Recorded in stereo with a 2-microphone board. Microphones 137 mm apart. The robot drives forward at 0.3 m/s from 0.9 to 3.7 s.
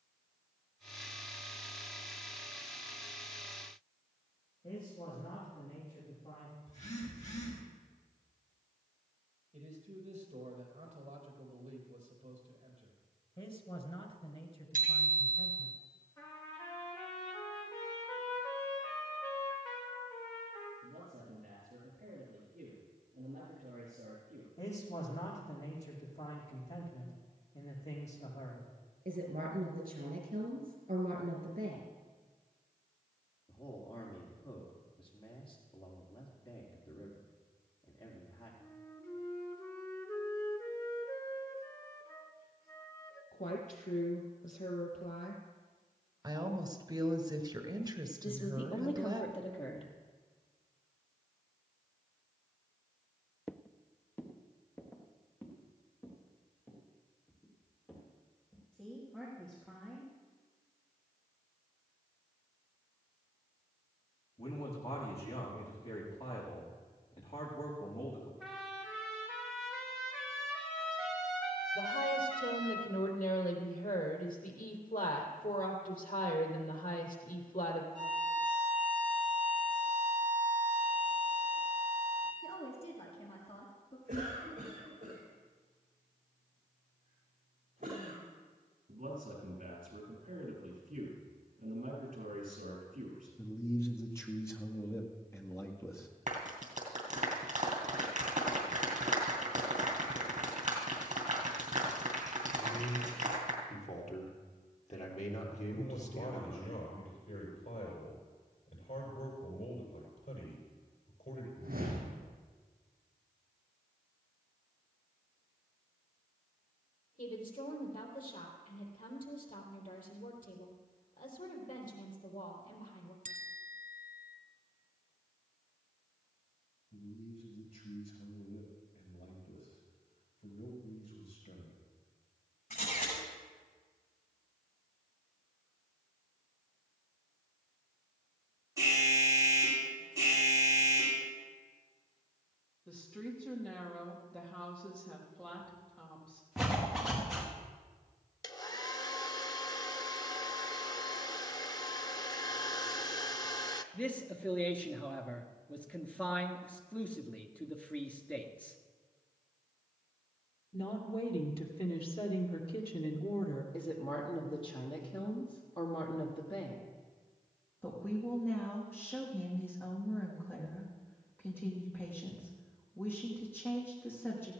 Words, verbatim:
His was not a nature defined. It is through this door that ontological belief was supposed to enter. His was not the nature to find contentment. The blood-sucking bats were comparatively few, and the migratory served fewer. His was not the nature to find contentment in the things of earth. Is it Martin of the China Kilns or Martin of the Bay? The whole army of Hood was massed along the left bank of the river, and every highway. Quite true, was her reply. I almost feel as if your interest in her... This was the only comfort that occurred. See, aren't we sprying? When one's body is young, it is very pliable, and hard work will mold it. The highest tone that can ordinarily be heard is the E flat, four octaves higher than the highest E flat of... You always did like him, I thought. The blood-sucking bats were comparatively few, and the migratory served fewer. The leaves of the trees hung limp and lifeless. He faltered, that I may not be able to stand on my own. When one's body is young, it is very pliable, and hard work will mold it like putty, according to the... He had been strolling about the shop and had come to a stop near Darcy's work table, a sort of bench against the wall and behind what... The leaves of the trees hung limp and lifeless, for no breeze was stirring. The streets are narrow, the houses have flat tops. This affiliation, however, was confined exclusively to the Free States. Not waiting to finish setting her kitchen in order. Is it Martin of the China Kilns or Martin of the Bay? But we will now show him his own room, Clara, continued Patience, wishing to change the subject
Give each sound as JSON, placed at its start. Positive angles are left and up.
{"t": 4.6, "sound": "a man speaking", "side_deg": 35, "distance_m": 6.0}
{"t": 6.7, "sound": "a phone buzzing", "side_deg": 55, "distance_m": 5.0}
{"t": 9.5, "sound": "a man speaking", "side_deg": -55, "distance_m": 4.0}
{"t": 13.4, "sound": "a man speaking", "side_deg": 35, "distance_m": 1.8}
{"t": 14.7, "sound": "a bicycle bell", "side_deg": -70, "distance_m": 3.0}
{"t": 16.2, "sound": "a trumpet", "side_deg": 25, "distance_m": 7.5}
{"t": 20.8, "sound": "a man speaking", "side_deg": -75, "distance_m": 7.5}
{"t": 24.6, "sound": "a man speaking", "side_deg": 50, "distance_m": 5.0}
{"t": 29.1, "sound": "a woman speaking", "side_deg": -75, "distance_m": 4.5}
{"t": 33.5, "sound": "a man speaking", "side_deg": 35, "distance_m": 5.0}
{"t": 38.6, "sound": "a flute", "side_deg": 20, "distance_m": 1.4}
{"t": 43.3, "sound": "a woman speaking", "side_deg": 65, "distance_m": 3.5}
{"t": 46.2, "sound": "a woman speaking", "side_deg": -30, "distance_m": 1.4}
{"t": 48.2, "sound": "a woman speaking", "side_deg": 40, "distance_m": 2.5}
{"t": 53.5, "sound": "footsteps", "side_deg": 5, "distance_m": 0.6}
{"t": 58.7, "sound": "a woman speaking", "side_deg": 5, "distance_m": 4.0}
{"t": 64.4, "sound": "a man speaking", "side_deg": 45, "distance_m": 5.5}
{"t": 68.4, "sound": "a trumpet", "side_deg": 0, "distance_m": 4.5}
{"t": 71.8, "sound": "a woman speaking", "side_deg": 65, "distance_m": 3.0}
{"t": 78.0, "sound": "a violin", "side_deg": -30, "distance_m": 2.0}
{"t": 82.4, "sound": "a woman speaking", "side_deg": 45, "distance_m": 5.0}
{"t": 84.1, "sound": "a cough", "side_deg": -60, "distance_m": 7.0}
{"t": 88.9, "sound": "a man speaking", "side_deg": -70, "distance_m": 7.0}
{"t": 93.4, "sound": "a man speaking", "side_deg": 20, "distance_m": 2.0}
{"t": 96.3, "sound": "a clap", "side_deg": -60, "distance_m": 2.5}
{"t": 102.6, "sound": "a man speaking", "side_deg": 55, "distance_m": 3.0}
{"t": 105.7, "sound": "a man speaking", "side_deg": 70, "distance_m": 8.0}
{"t": 111.5, "sound": "a whoosh", "side_deg": -85, "distance_m": 5.5}
{"t": 117.2, "sound": "a woman speaking", "side_deg": 65, "distance_m": 3.5}
{"t": 123.2, "sound": "a bell", "side_deg": -70, "distance_m": 1.5}
{"t": 126.9, "sound": "a man speaking", "side_deg": 80, "distance_m": 5.5}
{"t": 132.7, "sound": "a camera shutter", "side_deg": 80, "distance_m": 6.0}
{"t": 138.8, "sound": "an alarm", "side_deg": -20, "distance_m": 7.5}
{"t": 142.9, "sound": "a woman speaking", "side_deg": 5, "distance_m": 4.0}
{"t": 146.6, "sound": "a zipper", "side_deg": -5, "distance_m": 4.0}
{"t": 148.4, "sound": "a hair dryer", "side_deg": 30, "distance_m": 0.6}
{"t": 153.9, "sound": "a man speaking", "side_deg": 10, "distance_m": 1.5}
{"t": 160.7, "sound": "a woman speaking", "side_deg": 40, "distance_m": 2.5}
{"t": 163.7, "sound": "a woman speaking", "side_deg": 35, "distance_m": 3.0}
{"t": 167.8, "sound": "a woman speaking", "side_deg": 15, "distance_m": 4.5}